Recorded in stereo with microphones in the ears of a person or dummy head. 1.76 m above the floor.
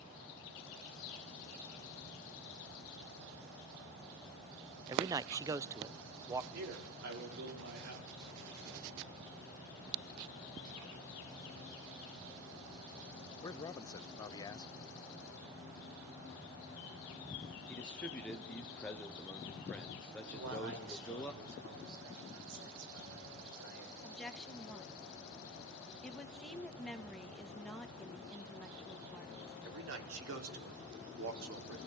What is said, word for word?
Every night she goes to it. Walk here. I will build my house. Where's Robinson? Bobby asked. He distributed these presents among his friends, such as those who still up. Objection one. It would seem that memory is not in the intellectual parts. Every night she goes to it. Walks over it.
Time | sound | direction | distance
4.9 | a man speaking | 25° right (ahead or behind) | 0.6 m
6.5 | a man speaking | 60° right (ahead or behind) | 5 m
13.4 | a man speaking | 20° left (ahead or behind) | 0.5 m
17.7 | a man speaking | 10° left (ahead or behind) | 1.4 m
20.3 | a man speaking | 65° right (ahead or behind) | 7.5 m
24.0 | a woman speaking | 5° left (ahead or behind) | 2 m
29.6 | a man speaking | 80° right | 4.5 m